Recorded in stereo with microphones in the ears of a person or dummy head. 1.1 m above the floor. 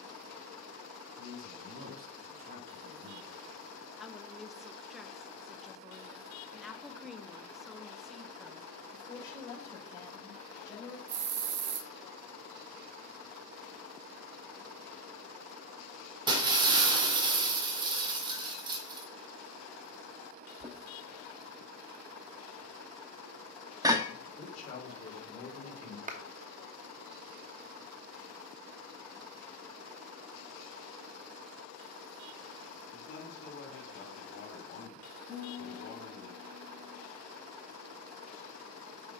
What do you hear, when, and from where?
1.2 s a man speaking: 55° right (ahead or behind), 1.9 m
4.0 s a woman speaking: centre (ahead or behind), 0.6 m
8.9 s a woman speaking: 25° left (ahead or behind), 4 m
11.1 s a hiss: 65° right (ahead or behind), 0.9 m
16.3 s breaking glass: 25° right (ahead or behind), 1.6 m
20.6 s knocking: 20° right (ahead or behind), 0.7 m
24.2 s a man speaking: 40° left (ahead or behind), 3.5 m
26.1 s a clap: 45° right (ahead or behind), 0.9 m
32.9 s a man speaking: 70° left (ahead or behind), 3.5 m
35.3 s a guitar: 25° left (ahead or behind), 4 m